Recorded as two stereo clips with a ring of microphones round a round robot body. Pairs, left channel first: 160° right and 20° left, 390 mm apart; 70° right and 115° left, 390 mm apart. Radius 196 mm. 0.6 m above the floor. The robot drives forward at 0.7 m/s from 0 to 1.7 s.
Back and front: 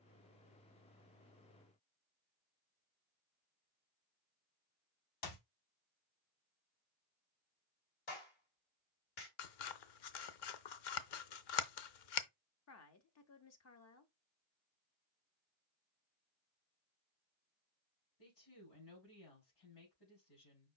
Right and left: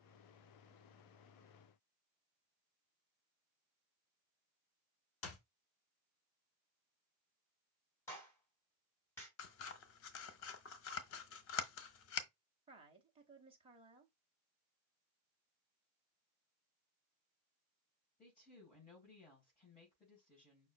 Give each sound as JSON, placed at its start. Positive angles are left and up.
{"t": 5.2, "sound": "a clap", "azimuth_deg": -120, "distance_m": 1.0}
{"t": 8.1, "sound": "a clap", "azimuth_deg": -150, "distance_m": 3.0}
{"t": 9.4, "sound": "scissors", "azimuth_deg": -125, "distance_m": 0.6}
{"t": 12.7, "sound": "a woman speaking", "azimuth_deg": 180, "distance_m": 0.9}
{"t": 18.2, "sound": "a woman speaking", "azimuth_deg": -140, "distance_m": 3.5}